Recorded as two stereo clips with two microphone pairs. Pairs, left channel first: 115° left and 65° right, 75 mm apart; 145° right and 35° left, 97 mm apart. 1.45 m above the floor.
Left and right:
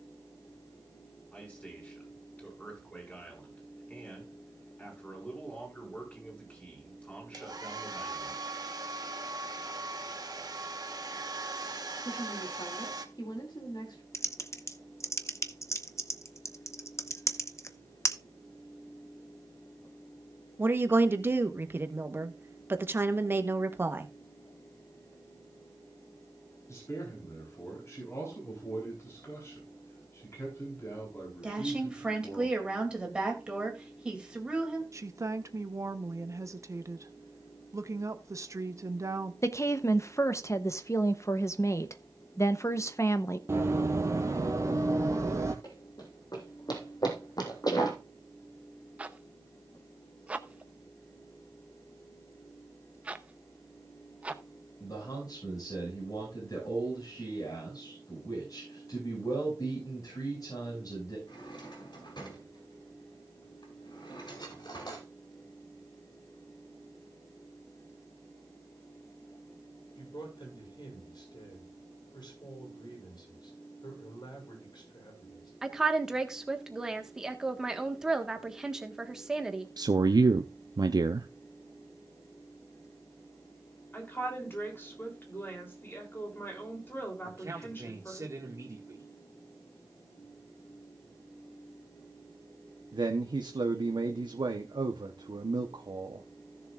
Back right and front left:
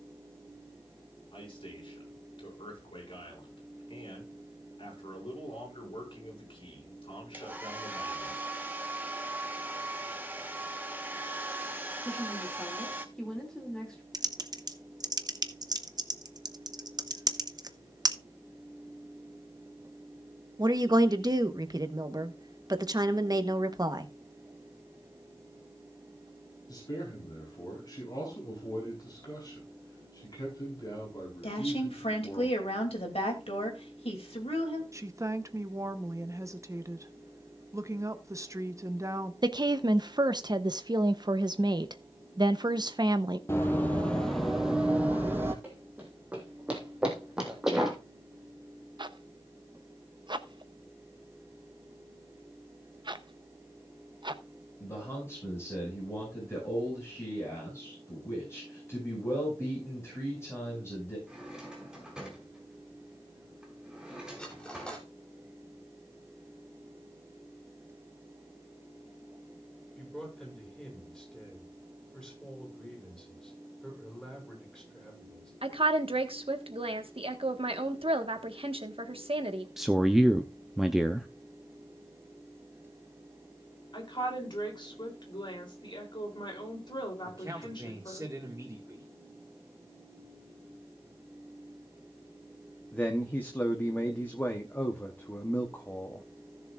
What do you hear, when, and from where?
1.3 s a man speaking: 175° right, 6 m
7.3 s a hair dryer: 35° right, 1.2 m
12.1 s a woman speaking: 130° left, 2.5 m
14.1 s typing on a keyboard: 75° left, 0.7 m
20.6 s a woman speaking: 10° right, 1.0 m
26.7 s a man speaking: 170° left, 4 m
31.4 s a woman speaking: 140° right, 2.5 m
34.9 s a woman speaking: 20° right, 0.8 m
39.4 s a woman speaking: 75° left, 0.7 m
43.5 s running footsteps: 100° right, 1.8 m; by 45.5 s 25° right, 2.5 m
45.6 s running footsteps: 105° left, 3.5 m; by 48.0 s 125° left, 3 m
49.0 s a zipper: 5° left, 0.6 m
54.8 s a man speaking: 150° left, 6 m
61.3 s a drawer: 120° left, 5 m
64.4 s cutlery clinking: 135° left, 3 m
70.0 s a man speaking: 135° left, 7 m
75.6 s a woman speaking: 15° left, 1.4 m
79.8 s a man speaking: 50° right, 0.6 m
83.9 s a woman speaking: 175° left, 3.5 m
87.2 s a man speaking: 20° right, 1.8 m
92.9 s a man speaking: 75° right, 0.9 m